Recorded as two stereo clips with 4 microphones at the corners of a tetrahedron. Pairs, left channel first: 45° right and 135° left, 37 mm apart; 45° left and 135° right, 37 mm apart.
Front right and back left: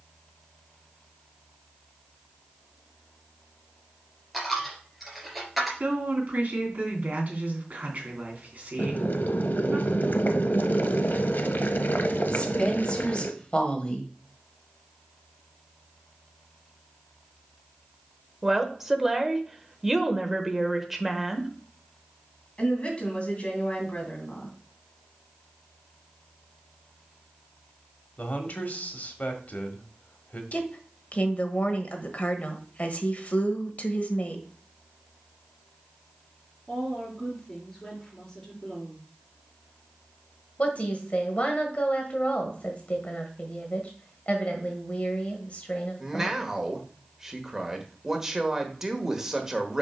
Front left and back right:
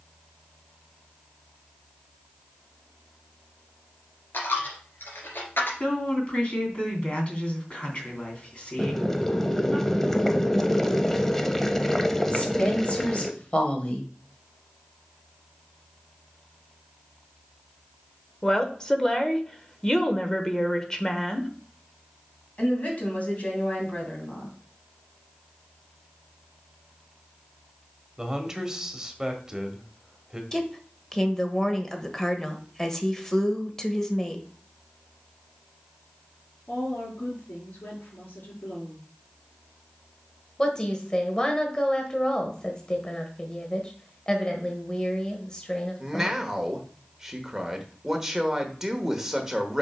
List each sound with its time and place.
4.3 s a dropped coin: 45° left, 3 m
5.8 s a woman speaking: 100° left, 3 m
8.8 s boiling: 30° right, 0.6 m
12.3 s a woman speaking: 5° left, 1.8 m
18.4 s a woman speaking: 80° left, 1.1 m
22.6 s a woman speaking: 5° left, 3 m
28.2 s a man speaking: 65° right, 1.4 m
30.5 s a woman speaking: 25° right, 1.2 m
36.7 s a woman speaking: 25° left, 4.5 m
40.6 s a woman speaking: 15° right, 1.3 m
46.0 s a man speaking: 165° left, 1.2 m